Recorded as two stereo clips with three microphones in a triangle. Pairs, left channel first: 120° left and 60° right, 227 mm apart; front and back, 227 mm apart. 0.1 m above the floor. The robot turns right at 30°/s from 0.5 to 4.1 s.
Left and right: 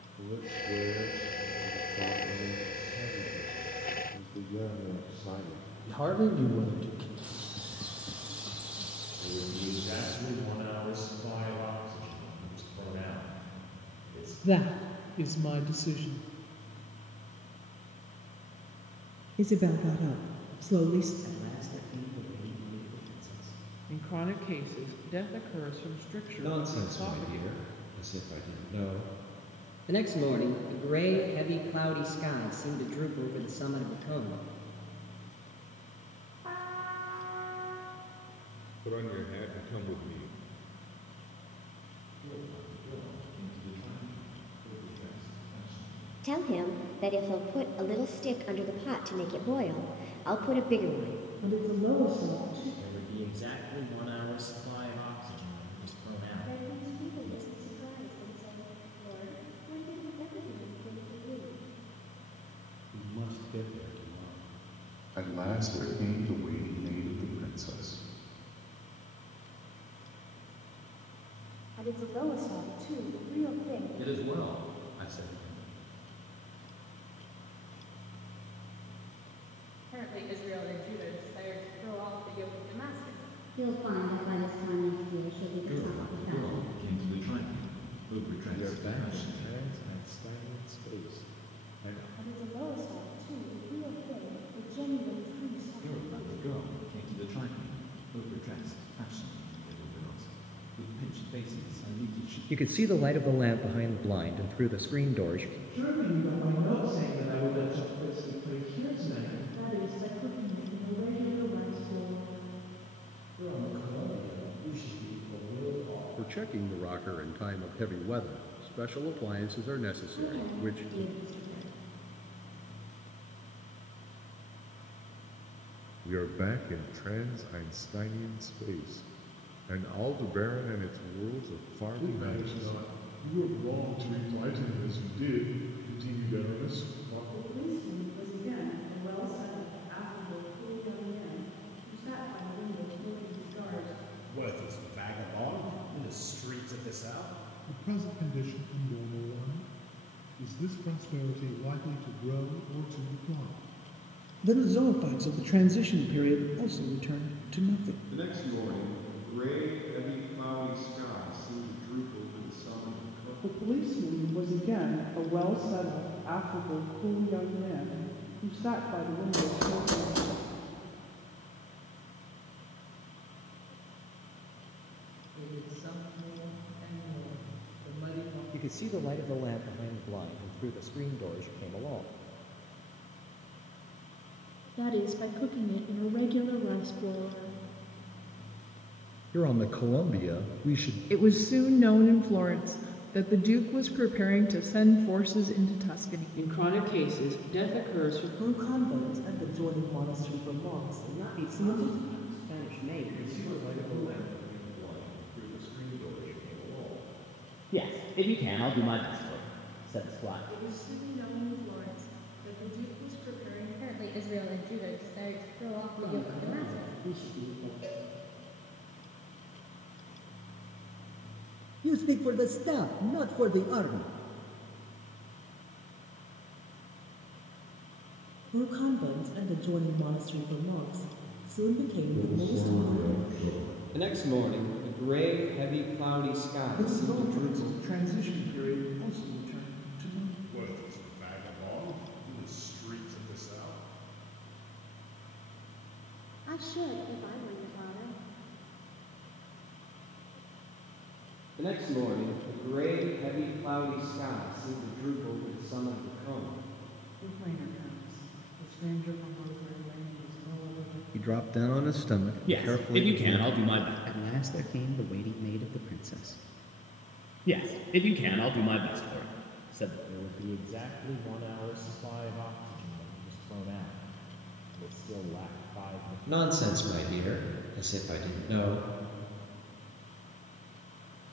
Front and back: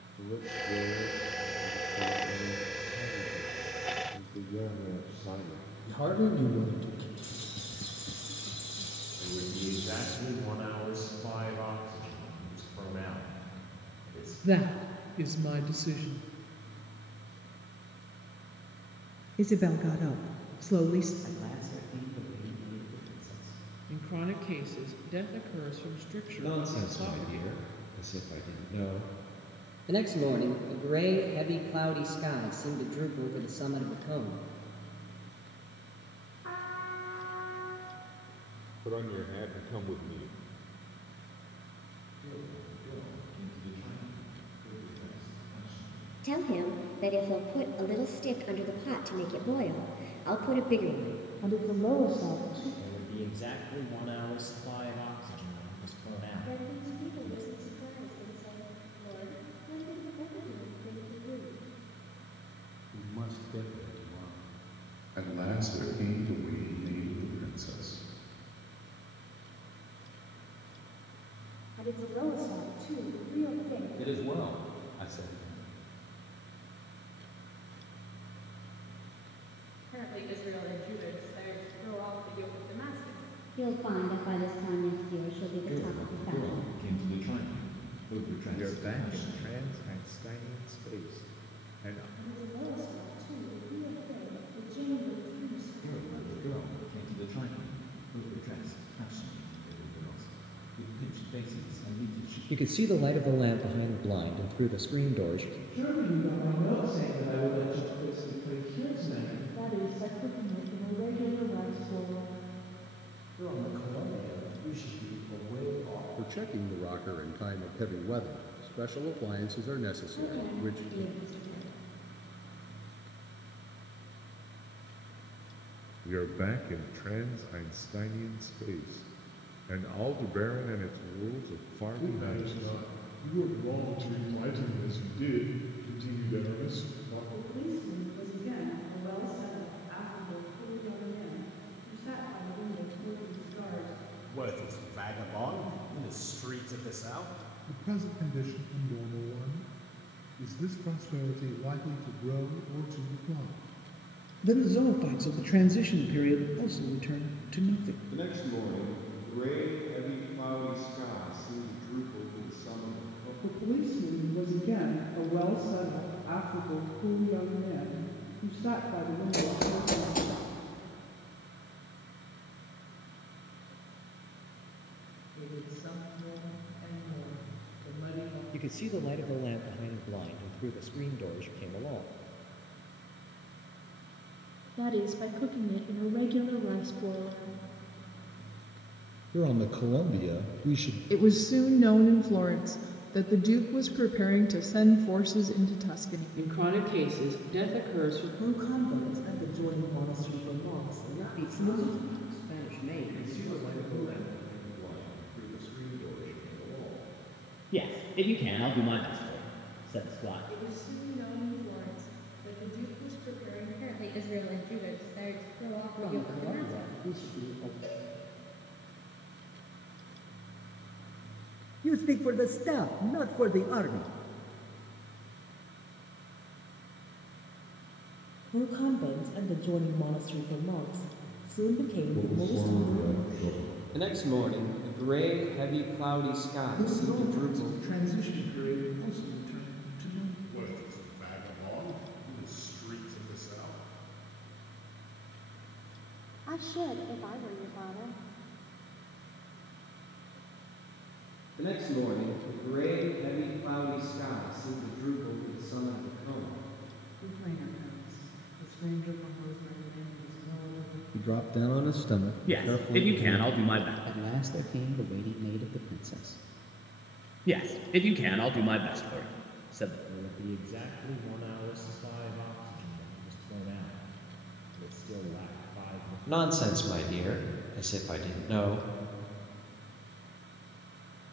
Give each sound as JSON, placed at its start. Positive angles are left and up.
{"t": 0.2, "sound": "a man speaking", "azimuth_deg": -50, "distance_m": 2.0}
{"t": 5.9, "sound": "a man speaking", "azimuth_deg": 25, "distance_m": 3.5}
{"t": 7.2, "sound": "a bird", "azimuth_deg": 25, "distance_m": 1.8}
{"t": 9.2, "sound": "a man speaking", "azimuth_deg": -100, "distance_m": 8.0}
{"t": 14.4, "sound": "a woman speaking", "azimuth_deg": 170, "distance_m": 1.6}
{"t": 19.4, "sound": "a woman speaking", "azimuth_deg": -90, "distance_m": 1.2}
{"t": 21.2, "sound": "a man speaking", "azimuth_deg": -100, "distance_m": 6.5}
{"t": 23.9, "sound": "a woman speaking", "azimuth_deg": -160, "distance_m": 2.0}
{"t": 26.4, "sound": "a man speaking", "azimuth_deg": -25, "distance_m": 2.0}
{"t": 29.9, "sound": "a man speaking", "azimuth_deg": 125, "distance_m": 1.9}
{"t": 36.4, "sound": "a trumpet", "azimuth_deg": 5, "distance_m": 3.5}
{"t": 38.9, "sound": "a man speaking", "azimuth_deg": 115, "distance_m": 2.0}
{"t": 42.2, "sound": "a man speaking", "azimuth_deg": -115, "distance_m": 8.5}
{"t": 46.2, "sound": "a woman speaking", "azimuth_deg": 35, "distance_m": 2.5}
{"t": 51.4, "sound": "a woman speaking", "azimuth_deg": -65, "distance_m": 2.5}
{"t": 52.8, "sound": "a man speaking", "azimuth_deg": -50, "distance_m": 4.0}
{"t": 56.4, "sound": "a woman speaking", "azimuth_deg": 50, "distance_m": 6.5}
{"t": 62.9, "sound": "a man speaking", "azimuth_deg": -110, "distance_m": 3.5}
{"t": 65.2, "sound": "a man speaking", "azimuth_deg": -135, "distance_m": 6.0}
{"t": 71.8, "sound": "a woman speaking", "azimuth_deg": 30, "distance_m": 7.0}
{"t": 74.0, "sound": "a man speaking", "azimuth_deg": -60, "distance_m": 4.0}
{"t": 79.9, "sound": "a woman speaking", "azimuth_deg": 20, "distance_m": 7.5}
{"t": 83.6, "sound": "a woman speaking", "azimuth_deg": -55, "distance_m": 2.5}
{"t": 85.7, "sound": "a man speaking", "azimuth_deg": -50, "distance_m": 5.0}
{"t": 88.5, "sound": "a man speaking", "azimuth_deg": 80, "distance_m": 1.9}
{"t": 92.2, "sound": "a woman speaking", "azimuth_deg": -140, "distance_m": 5.0}
{"t": 95.8, "sound": "a man speaking", "azimuth_deg": 30, "distance_m": 5.0}
{"t": 102.5, "sound": "a man speaking", "azimuth_deg": -135, "distance_m": 1.5}
{"t": 105.7, "sound": "a woman speaking", "azimuth_deg": -50, "distance_m": 7.5}
{"t": 109.5, "sound": "a woman speaking", "azimuth_deg": -65, "distance_m": 4.0}
{"t": 113.4, "sound": "a man speaking", "azimuth_deg": -90, "distance_m": 7.5}
{"t": 116.2, "sound": "a man speaking", "azimuth_deg": -135, "distance_m": 1.3}
{"t": 120.2, "sound": "a woman speaking", "azimuth_deg": -35, "distance_m": 4.5}
{"t": 126.0, "sound": "a man speaking", "azimuth_deg": -115, "distance_m": 1.3}
{"t": 132.0, "sound": "a man speaking", "azimuth_deg": -30, "distance_m": 4.0}
{"t": 137.3, "sound": "a woman speaking", "azimuth_deg": -25, "distance_m": 8.5}
{"t": 144.3, "sound": "a man speaking", "azimuth_deg": -105, "distance_m": 4.5}
{"t": 147.7, "sound": "a man speaking", "azimuth_deg": 110, "distance_m": 1.7}
{"t": 154.4, "sound": "a man speaking", "azimuth_deg": -15, "distance_m": 1.9}
{"t": 158.1, "sound": "a man speaking", "azimuth_deg": -55, "distance_m": 4.5}
{"t": 163.4, "sound": "a woman speaking", "azimuth_deg": 25, "distance_m": 3.0}
{"t": 169.3, "sound": "running footsteps", "azimuth_deg": -45, "distance_m": 3.0}
{"t": 175.3, "sound": "a woman speaking", "azimuth_deg": -25, "distance_m": 6.0}
{"t": 178.5, "sound": "a man speaking", "azimuth_deg": 45, "distance_m": 1.9}
{"t": 184.8, "sound": "a woman speaking", "azimuth_deg": 150, "distance_m": 1.4}
{"t": 189.3, "sound": "a man speaking", "azimuth_deg": -165, "distance_m": 1.4}
{"t": 191.1, "sound": "a woman speaking", "azimuth_deg": 50, "distance_m": 1.2}
{"t": 196.4, "sound": "a woman speaking", "azimuth_deg": 150, "distance_m": 2.0}
{"t": 198.4, "sound": "a woman speaking", "azimuth_deg": 15, "distance_m": 5.0}
{"t": 201.0, "sound": "a man speaking", "azimuth_deg": -20, "distance_m": 2.5}
{"t": 203.1, "sound": "a man speaking", "azimuth_deg": 5, "distance_m": 8.0}
{"t": 207.7, "sound": "a man speaking", "azimuth_deg": 45, "distance_m": 1.9}
{"t": 210.5, "sound": "a woman speaking", "azimuth_deg": -40, "distance_m": 5.0}
{"t": 213.8, "sound": "a woman speaking", "azimuth_deg": 5, "distance_m": 1.9}
{"t": 216.0, "sound": "a man speaking", "azimuth_deg": -75, "distance_m": 3.0}
{"t": 217.8, "sound": "a cowbell", "azimuth_deg": 20, "distance_m": 7.5}
{"t": 221.8, "sound": "a man speaking", "azimuth_deg": -70, "distance_m": 1.2}
{"t": 228.5, "sound": "a woman speaking", "azimuth_deg": -50, "distance_m": 3.0}
{"t": 232.1, "sound": "a man speaking", "azimuth_deg": -50, "distance_m": 4.5}
{"t": 233.9, "sound": "a man speaking", "azimuth_deg": -115, "distance_m": 3.5}
{"t": 236.7, "sound": "a man speaking", "azimuth_deg": 0, "distance_m": 6.0}
{"t": 240.4, "sound": "a man speaking", "azimuth_deg": -20, "distance_m": 5.0}
{"t": 246.5, "sound": "a woman speaking", "azimuth_deg": 75, "distance_m": 3.0}
{"t": 251.6, "sound": "a man speaking", "azimuth_deg": 5, "distance_m": 4.0}
{"t": 257.2, "sound": "a woman speaking", "azimuth_deg": 20, "distance_m": 7.5}
{"t": 261.1, "sound": "a man speaking", "azimuth_deg": 30, "distance_m": 1.3}
{"t": 262.5, "sound": "a man speaking", "azimuth_deg": -75, "distance_m": 1.6}
{"t": 264.1, "sound": "a man speaking", "azimuth_deg": 125, "distance_m": 1.4}
{"t": 267.5, "sound": "a man speaking", "azimuth_deg": 90, "distance_m": 1.8}
{"t": 270.1, "sound": "a man speaking", "azimuth_deg": -140, "distance_m": 2.5}
{"t": 276.3, "sound": "a man speaking", "azimuth_deg": -85, "distance_m": 3.5}